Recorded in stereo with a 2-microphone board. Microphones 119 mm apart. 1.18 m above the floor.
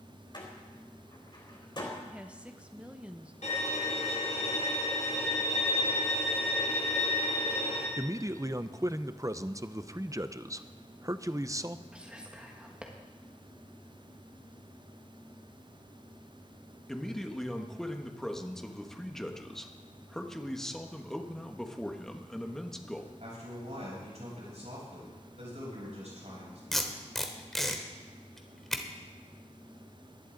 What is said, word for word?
It has six millions. Immediately on quitting the presence of the three judges, Hercules saw... Immediately on quitting the presence of the three judges, Hercules saw them open out before him an immense gulf. After a while, he toned it softly, as though he were just trying to speak.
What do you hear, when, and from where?
0.3 s a door slam: 40° left (ahead or behind), 3.5 m
2.0 s a woman speaking: 10° right (ahead or behind), 1.1 m
3.4 s a violin: 75° left (ahead or behind), 4.5 m
8.0 s a man speaking: 25° right (ahead or behind), 0.5 m
11.9 s whispering: 10° right (ahead or behind), 1.5 m
16.9 s a man speaking: 5° left (ahead or behind), 1.2 m
23.2 s a man speaking: 65° right (ahead or behind), 8 m
26.7 s tape being pulled: centre (ahead or behind), 1.4 m